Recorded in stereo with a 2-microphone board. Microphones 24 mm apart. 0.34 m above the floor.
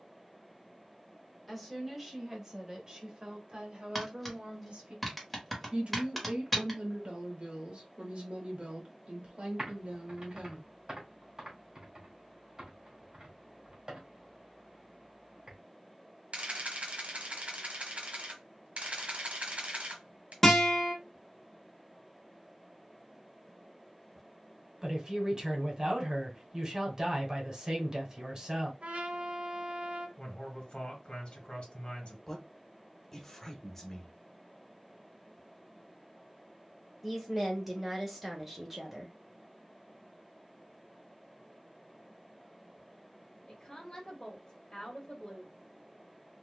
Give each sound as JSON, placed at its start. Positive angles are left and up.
{"t": 1.5, "sound": "a woman speaking", "side_deg": 5, "distance_m": 1.4}
{"t": 4.0, "sound": "tapping", "side_deg": 5, "distance_m": 1.1}
{"t": 5.7, "sound": "a woman speaking", "side_deg": -50, "distance_m": 1.8}
{"t": 9.6, "sound": "typing on a keyboard", "side_deg": -30, "distance_m": 2.0}
{"t": 16.3, "sound": "a camera shutter", "side_deg": -65, "distance_m": 1.1}
{"t": 20.4, "sound": "a guitar", "side_deg": 15, "distance_m": 0.9}
{"t": 24.8, "sound": "a woman speaking", "side_deg": -25, "distance_m": 1.1}
{"t": 28.8, "sound": "a trumpet", "side_deg": -60, "distance_m": 0.8}
{"t": 30.2, "sound": "a man speaking", "side_deg": 50, "distance_m": 1.9}
{"t": 32.3, "sound": "a man speaking", "side_deg": 15, "distance_m": 1.0}
{"t": 37.0, "sound": "a woman speaking", "side_deg": -10, "distance_m": 0.9}
{"t": 43.5, "sound": "a woman speaking", "side_deg": 25, "distance_m": 1.4}